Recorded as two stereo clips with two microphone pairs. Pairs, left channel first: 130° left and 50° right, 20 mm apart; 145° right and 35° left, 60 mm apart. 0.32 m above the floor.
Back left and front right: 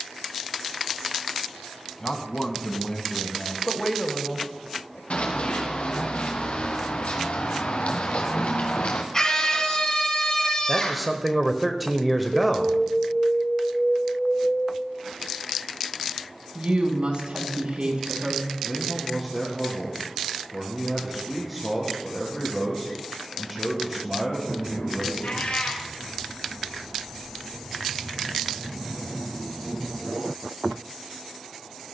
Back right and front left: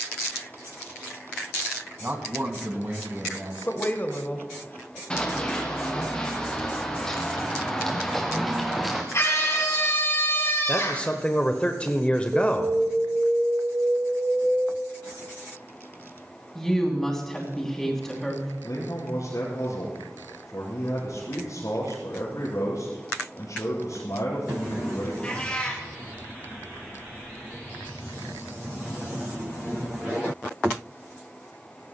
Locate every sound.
2.0 s a man speaking: 85° left, 2 m
3.7 s a woman speaking: straight behind, 1.4 m
5.1 s running footsteps: 145° left, 4 m; by 9.0 s 125° left, 1.8 m
9.1 s a scream: 175° right, 2.5 m
10.7 s a man speaking: 135° right, 0.9 m
12.3 s an alarm: 85° left, 1.1 m
16.6 s a woman speaking: 60° right, 3 m
18.6 s a man speaking: 135° right, 4 m
25.2 s a cat meowing: 145° left, 2.5 m